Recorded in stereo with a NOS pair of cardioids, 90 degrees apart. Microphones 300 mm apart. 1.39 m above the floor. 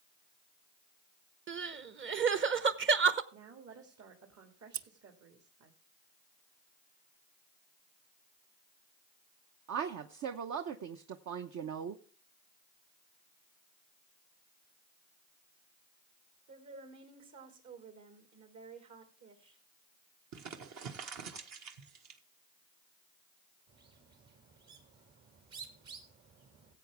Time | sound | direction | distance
1.5 | crying | 40° right | 1.0 m
3.3 | a woman speaking | 60° right | 2.5 m
4.7 | scissors | 50° right | 0.7 m
9.7 | a woman speaking | 70° right | 1.0 m
16.5 | a woman speaking | 70° right | 5 m
20.3 | crumpling | 65° right | 1.7 m
23.7 | a bird | 65° right | 3.5 m